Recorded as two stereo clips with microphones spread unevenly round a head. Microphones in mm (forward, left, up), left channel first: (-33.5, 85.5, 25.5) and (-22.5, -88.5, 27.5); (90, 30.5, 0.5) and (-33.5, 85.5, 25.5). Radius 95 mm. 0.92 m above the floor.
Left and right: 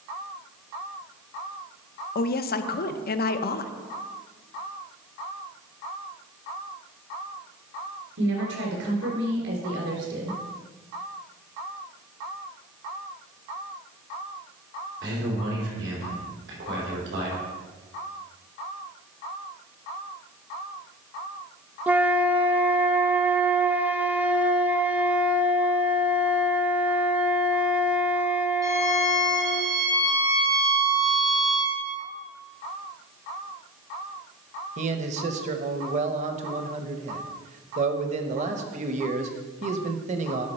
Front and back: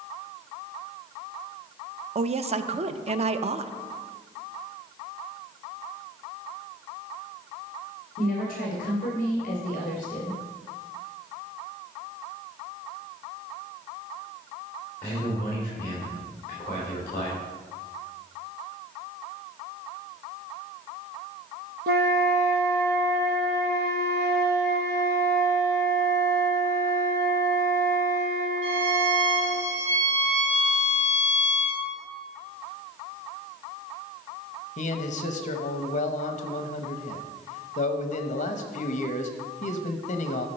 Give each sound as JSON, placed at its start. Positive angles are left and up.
{"t": 2.1, "sound": "a woman speaking", "azimuth_deg": 110, "distance_m": 0.6}
{"t": 8.2, "sound": "a woman speaking", "azimuth_deg": -70, "distance_m": 3.0}
{"t": 15.0, "sound": "a man speaking", "azimuth_deg": -100, "distance_m": 3.0}
{"t": 21.9, "sound": "a flute", "azimuth_deg": -170, "distance_m": 0.7}
{"t": 28.6, "sound": "a violin", "azimuth_deg": -155, "distance_m": 2.0}
{"t": 34.8, "sound": "a man speaking", "azimuth_deg": -40, "distance_m": 0.8}